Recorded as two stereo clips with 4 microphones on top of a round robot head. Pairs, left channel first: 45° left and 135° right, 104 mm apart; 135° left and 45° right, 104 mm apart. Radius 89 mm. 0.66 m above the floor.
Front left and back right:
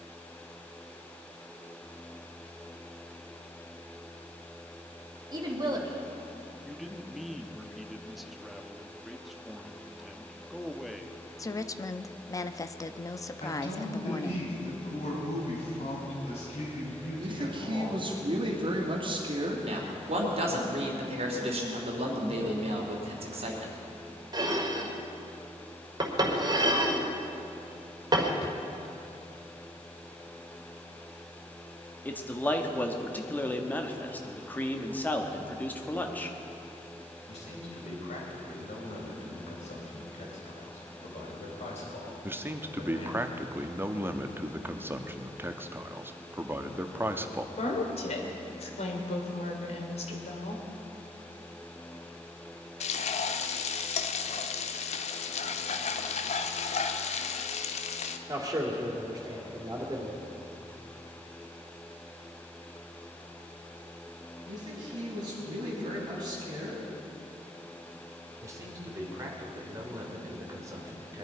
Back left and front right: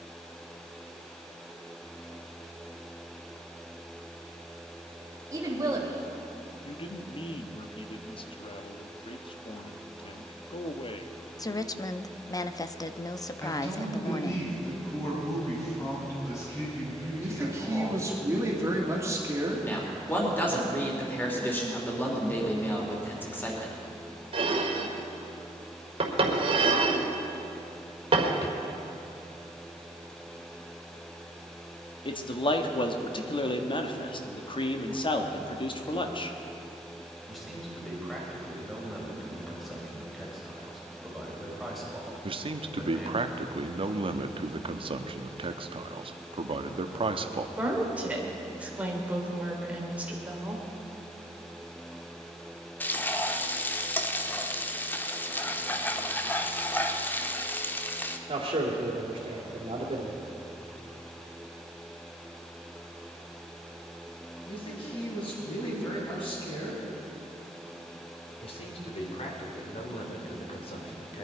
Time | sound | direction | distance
5.3 | a woman speaking | 95° right | 1.7 m
6.6 | a man speaking | 135° left | 1.0 m
11.4 | a woman speaking | 95° left | 0.7 m
13.4 | a man speaking | 75° left | 6 m
17.2 | a man speaking | 105° right | 1.9 m
19.6 | a man speaking | 155° right | 3 m
24.3 | dishes clattering | 80° right | 1.7 m
28.4 | a drawer | 105° left | 0.6 m
32.0 | a man speaking | 115° left | 1.4 m
37.3 | a man speaking | 45° left | 4 m
42.2 | a man speaking | 65° right | 0.9 m
47.6 | a woman speaking | 30° left | 2.5 m
52.8 | frying | 60° left | 0.8 m
58.3 | a man speaking | 70° right | 2 m
64.5 | a man speaking | 175° left | 4.5 m
68.4 | a man speaking | 165° left | 2.5 m